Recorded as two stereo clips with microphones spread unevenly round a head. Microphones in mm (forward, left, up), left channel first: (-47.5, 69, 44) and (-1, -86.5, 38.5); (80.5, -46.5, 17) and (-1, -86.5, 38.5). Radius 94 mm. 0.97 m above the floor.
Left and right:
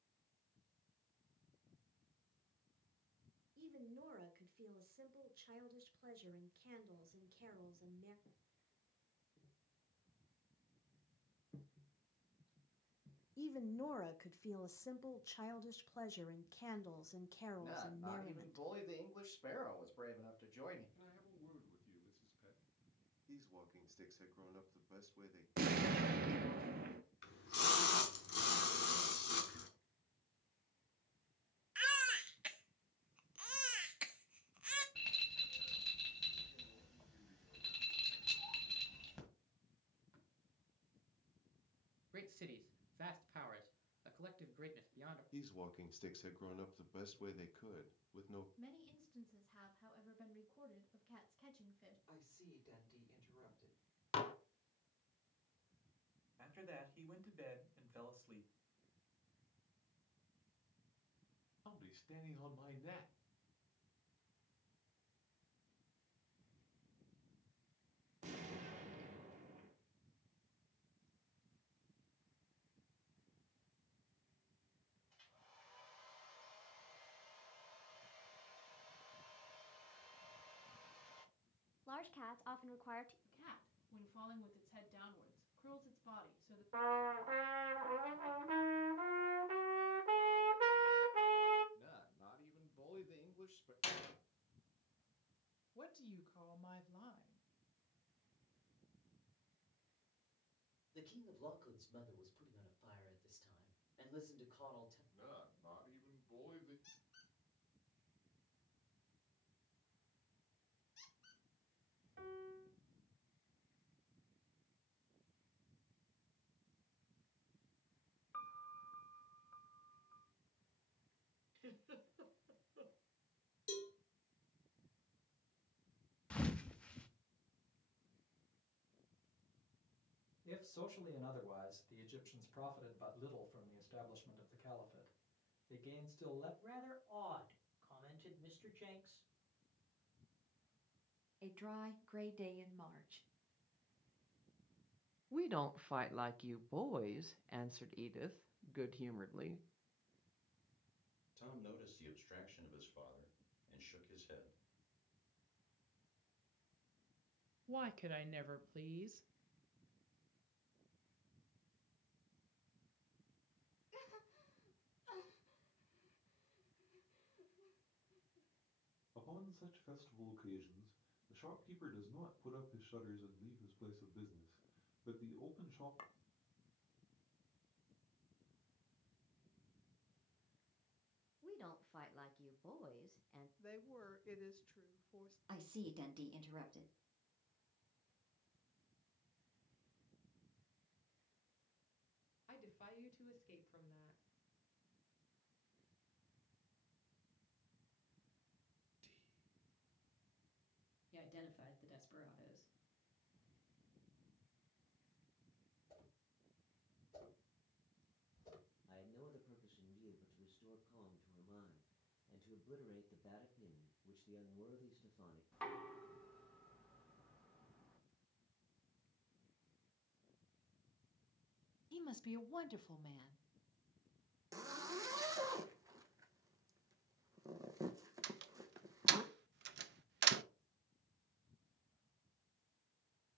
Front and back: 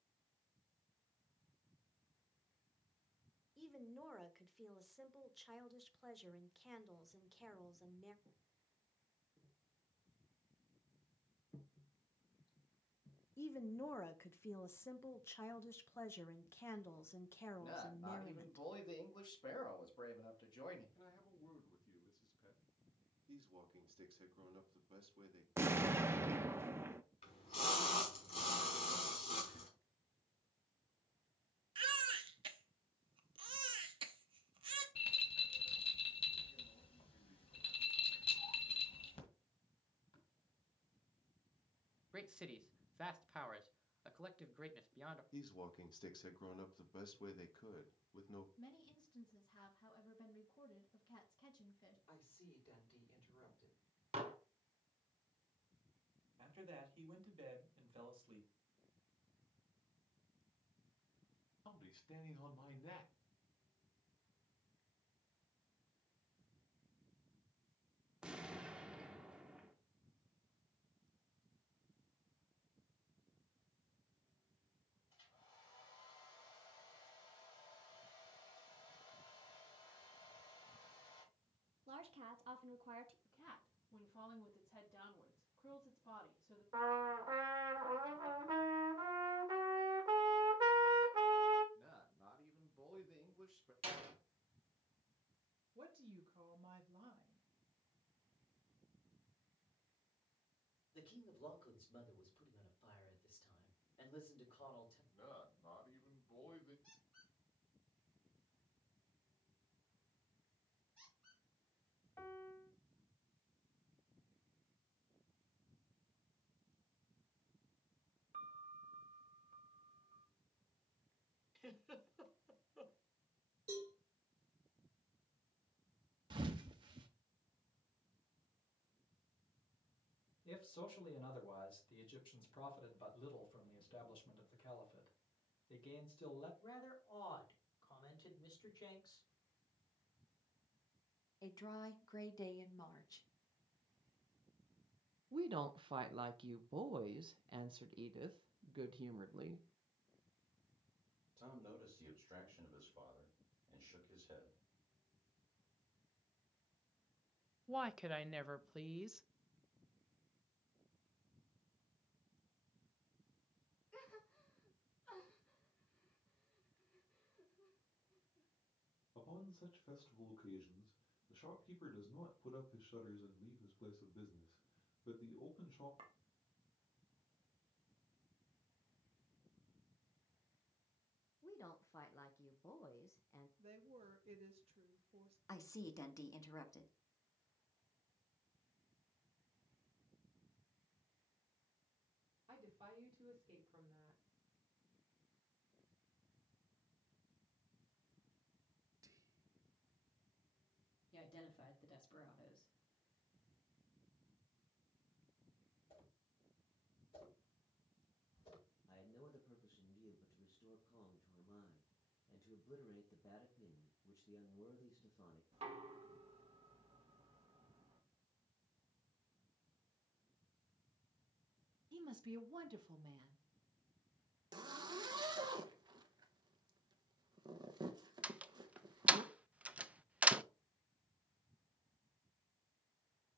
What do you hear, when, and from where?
3.6 s a woman speaking: 60° right, 1.2 m
8.2 s footsteps: 155° left, 2 m; by 13.9 s 5° right, 1.5 m
13.4 s a woman speaking: 45° left, 0.7 m
17.6 s a man speaking: 40° left, 1.9 m
20.9 s a man speaking: 55° left, 1.7 m
23.3 s a man speaking: 145° right, 1.5 m
25.6 s an explosion: 100° right, 0.6 m
27.2 s a splash: 80° left, 1.1 m
31.8 s a baby crying: 155° right, 0.7 m
35.0 s a rattle: 20° left, 1.7 m
40.1 s tapping: straight ahead, 3.5 m
42.1 s a man speaking: 65° right, 0.9 m
45.3 s a man speaking: 50° left, 1.0 m
48.6 s a woman speaking: 20° left, 1.6 m
52.1 s a woman speaking: 45° left, 4.5 m
54.1 s dishes clattering: 160° left, 0.7 m
56.4 s a man speaking: 150° right, 2 m
61.6 s a man speaking: 45° left, 1.6 m
68.2 s an explosion: 65° right, 1.2 m
75.1 s a hair dryer: 20° left, 4 m
81.9 s a woman speaking: 175° right, 1.1 m
83.2 s a woman speaking: 85° left, 2.5 m
86.7 s a trumpet: 125° right, 1.5 m
91.8 s a man speaking: 105° left, 1.0 m
93.8 s a door slam: 155° left, 1.3 m
95.8 s a woman speaking: 165° left, 1.4 m
100.9 s a man speaking: 45° left, 4.5 m
105.1 s a man speaking: 50° left, 4 m
106.8 s a squeak: 115° left, 2.5 m
112.2 s a piano: 35° right, 1.2 m
118.3 s a piano: 175° right, 0.8 m
121.5 s a giggle: 70° right, 1.1 m
123.7 s a cowbell: 140° left, 2.5 m
126.3 s a thud: 170° right, 0.5 m
130.4 s a man speaking: 35° left, 3.5 m
136.6 s a man speaking: 5° left, 3 m
141.4 s a woman speaking: 5° left, 1.2 m
145.3 s a woman speaking: 150° right, 0.5 m
151.4 s a man speaking: 150° left, 3 m
157.7 s a woman speaking: 60° right, 0.7 m
163.9 s a gasp: 85° left, 1.0 m
169.2 s a man speaking: 40° left, 2 m
176.0 s a clink: 160° left, 0.8 m
181.4 s a woman speaking: 20° left, 0.8 m
183.6 s a woman speaking: 170° right, 1.0 m
185.5 s a woman speaking: 15° right, 1.4 m
192.5 s a woman speaking: 150° left, 2 m
199.0 s whispering: 100° right, 0.9 m
201.1 s a woman speaking: 55° left, 1.6 m
205.9 s a whoosh: 40° left, 4.5 m
208.9 s a man speaking: 50° left, 1.3 m
215.5 s knocking: 170° right, 1.5 m
221.9 s a woman speaking: 165° left, 0.8 m
224.5 s a zipper: 130° right, 0.9 m
228.2 s a door slam: 75° right, 0.5 m